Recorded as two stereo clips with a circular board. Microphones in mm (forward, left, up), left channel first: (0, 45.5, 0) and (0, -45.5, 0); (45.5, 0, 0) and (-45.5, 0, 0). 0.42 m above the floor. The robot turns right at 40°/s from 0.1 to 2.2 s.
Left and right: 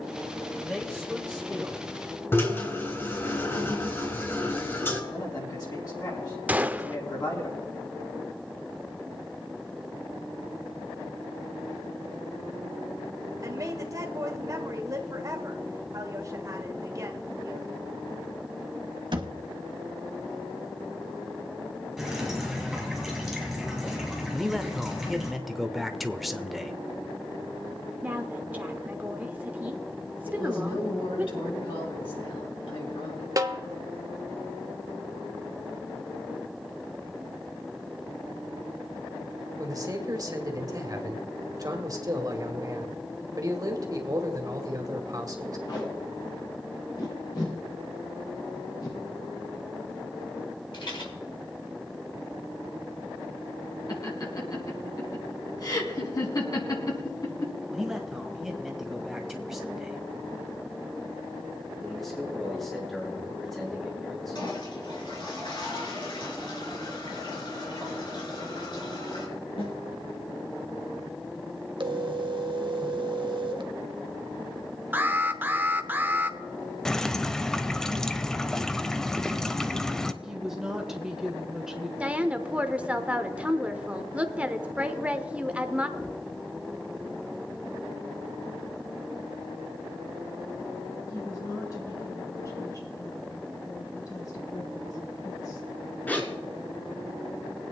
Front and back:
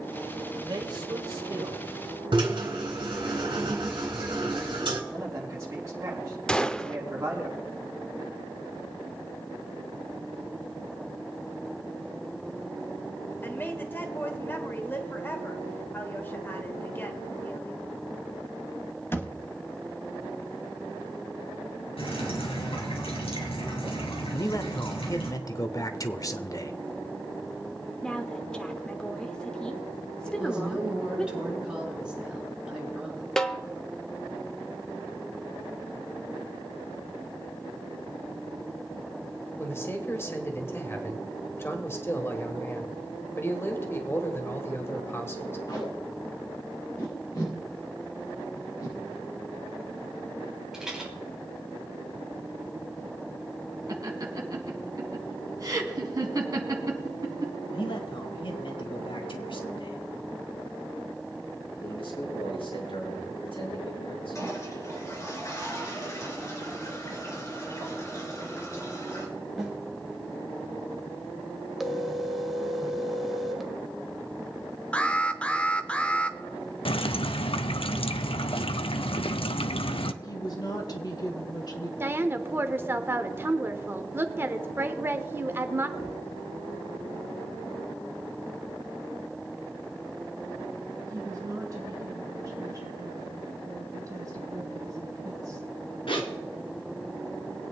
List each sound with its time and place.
0.6 s a man speaking: 160° left, 1.7 m; by 1.9 s 150° right, 1.7 m
2.3 s a drill: 155° left, 3.5 m
5.1 s a man speaking: 125° left, 4.5 m
6.5 s a gunshot: 60° right, 0.5 m
13.4 s a woman speaking: 60° right, 1.7 m
19.1 s a thud: 65° right, 1.3 m
22.0 s dripping: straight ahead, 4.5 m
24.3 s a man speaking: straight ahead, 0.9 m
28.0 s a woman speaking: 65° right, 0.8 m
30.2 s a woman speaking: 100° left, 7 m
33.4 s a snare drum: 80° right, 0.9 m
39.6 s a man speaking: 55° right, 1.8 m
45.7 s tape being pulled: 50° left, 7 m
50.7 s a rattle: 100° left, 3 m
53.9 s laughter: 135° left, 3.5 m
57.7 s a man speaking: 5° right, 2.0 m
61.8 s a man speaking: 5° left, 6 m
64.3 s a toilet flushing: 55° left, 4 m
69.6 s a snare drum: 90° left, 4 m
71.8 s a phone ringing: 90° right, 0.9 m
74.9 s an alarm: 60° right, 0.8 m
76.8 s dripping: 5° left, 0.5 m
80.2 s a woman speaking: 5° right, 1.7 m
82.0 s a woman speaking: 150° right, 0.9 m
86.0 s a thud: 25° left, 3.5 m
91.1 s a woman speaking: 135° left, 3 m
96.1 s a zipper: 20° left, 1.6 m